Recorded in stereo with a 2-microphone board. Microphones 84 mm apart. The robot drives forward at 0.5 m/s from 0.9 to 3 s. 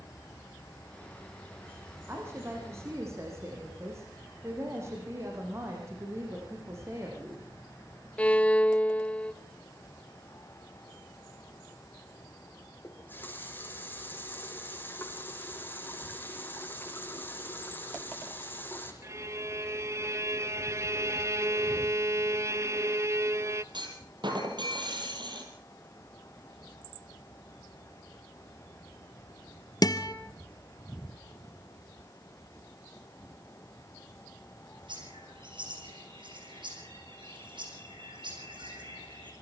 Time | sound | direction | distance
2.1 | a woman speaking | 30° right (ahead or behind) | 5.5 m
8.2 | a violin | 15° left (ahead or behind) | 0.6 m
12.8 | a running tap | 25° left (ahead or behind) | 4 m
19.0 | a violin | 35° right (ahead or behind) | 0.7 m
23.7 | a clunk | 65° right (ahead or behind) | 4.5 m
29.8 | a guitar | 50° left (ahead or behind) | 1.9 m
34.9 | a bird | 70° right (ahead or behind) | 5 m